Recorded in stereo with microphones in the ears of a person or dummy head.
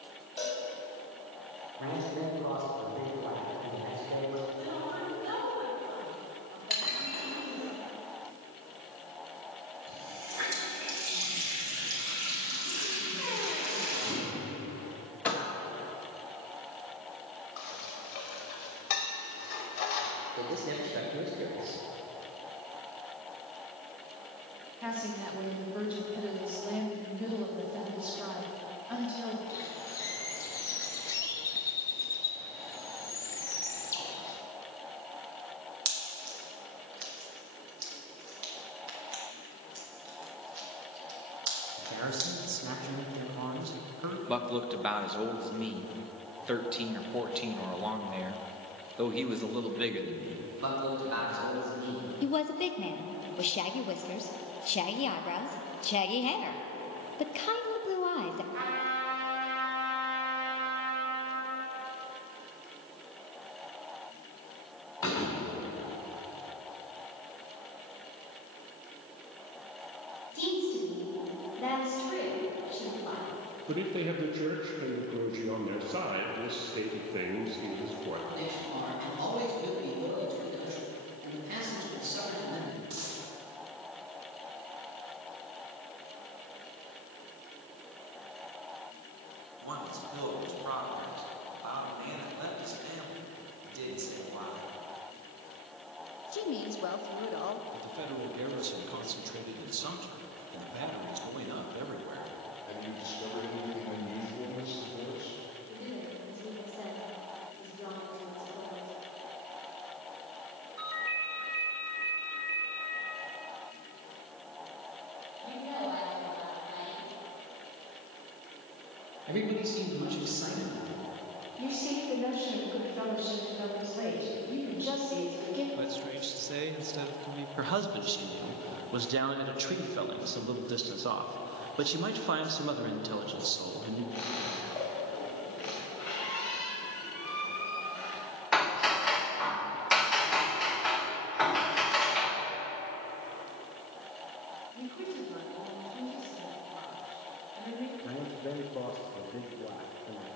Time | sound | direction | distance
0.4 | a cowbell | 15° left (ahead or behind) | 3 m
1.8 | a man speaking | 50° right (ahead or behind) | 2.5 m
4.6 | a woman speaking | 25° right (ahead or behind) | 3.5 m
6.7 | dishes clattering | 5° right (ahead or behind) | 2.5 m
9.9 | a running tap | 75° right (ahead or behind) | 3 m
13.2 | a squeak | 10° right (ahead or behind) | 2.5 m
15.2 | a door slam | 5° left (ahead or behind) | 1.5 m
17.6 | dishes clattering | 45° left (ahead or behind) | 1.1 m
20.4 | a man speaking | 35° right (ahead or behind) | 0.6 m
24.8 | a woman speaking | centre (ahead or behind) | 1.2 m
29.5 | a bird | 15° left (ahead or behind) | 0.9 m
35.9 | a pop | 55° right (ahead or behind) | 1.1 m
41.8 | a man speaking | 85° right | 1.1 m
44.3 | a man speaking | 10° right (ahead or behind) | 0.8 m
50.6 | a man speaking | 85° right | 2.5 m
52.2 | a woman speaking | 30° left (ahead or behind) | 0.7 m
58.5 | a trumpet | 45° right (ahead or behind) | 1.6 m
65.0 | a thud | 20° left (ahead or behind) | 2.5 m
70.3 | a woman speaking | 5° left (ahead or behind) | 2.5 m
73.7 | a man speaking | 30° right (ahead or behind) | 0.7 m
78.3 | a man speaking | 50° right (ahead or behind) | 2.5 m
82.9 | a dropped coin | 70° right (ahead or behind) | 3 m
89.6 | a man speaking | 65° right (ahead or behind) | 1.5 m
96.3 | a woman speaking | 65° left (ahead or behind) | 0.6 m
97.7 | a man speaking | 75° right (ahead or behind) | 1.0 m
102.7 | a man speaking | 10° left (ahead or behind) | 1.4 m
105.7 | a woman speaking | 15° right (ahead or behind) | 3.5 m
110.8 | a ringtone | 25° right (ahead or behind) | 2.0 m
115.4 | a woman speaking | centre (ahead or behind) | 3 m
119.3 | a man speaking | 55° right (ahead or behind) | 2.0 m
121.6 | a woman speaking | 5° right (ahead or behind) | 2 m
125.8 | a man speaking | 60° right (ahead or behind) | 0.7 m
127.6 | a man speaking | 70° right (ahead or behind) | 0.8 m
134.1 | a squeak | 20° left (ahead or behind) | 2.5 m
138.5 | hammering | 5° left (ahead or behind) | 0.7 m
144.8 | a woman speaking | centre (ahead or behind) | 1.7 m
148.0 | a man speaking | 10° left (ahead or behind) | 0.9 m